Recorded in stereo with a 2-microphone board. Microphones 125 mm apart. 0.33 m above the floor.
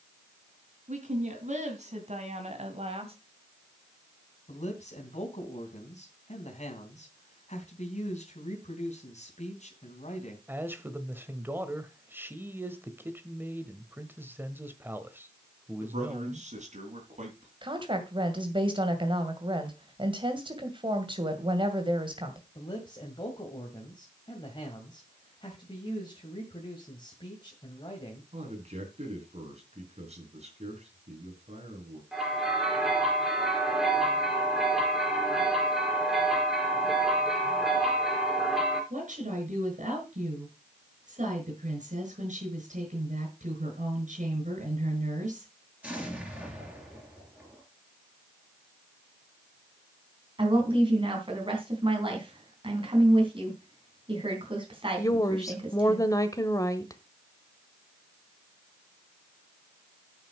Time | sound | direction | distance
0.9 | a woman speaking | 70° right (ahead or behind) | 4 m
4.5 | a man speaking | 65° left (ahead or behind) | 3 m
10.5 | a man speaking | 15° right (ahead or behind) | 1.2 m
15.8 | a man speaking | 65° right (ahead or behind) | 4 m
17.6 | a woman speaking | 40° right (ahead or behind) | 2 m
22.6 | a man speaking | 40° left (ahead or behind) | 2.0 m
28.3 | a man speaking | 55° right (ahead or behind) | 4 m
32.1 | a bell | 5° right (ahead or behind) | 3.5 m
38.9 | a woman speaking | 75° right (ahead or behind) | 4.5 m
45.8 | an explosion | 10° right (ahead or behind) | 3.5 m
50.4 | a woman speaking | 40° right (ahead or behind) | 3.5 m
55.0 | a woman speaking | 25° left (ahead or behind) | 1.2 m